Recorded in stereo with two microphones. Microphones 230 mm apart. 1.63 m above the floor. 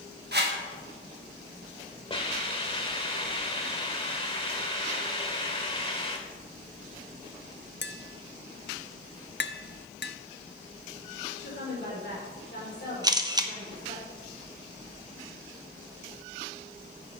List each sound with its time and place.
0.3 s a whoosh: 50° right (ahead or behind), 1.5 m
2.1 s a hiss: 25° left (ahead or behind), 1.4 m
7.8 s tapping: 50° left (ahead or behind), 0.5 m
11.4 s a woman speaking: 55° left (ahead or behind), 5 m
13.0 s a camera shutter: 20° right (ahead or behind), 0.8 m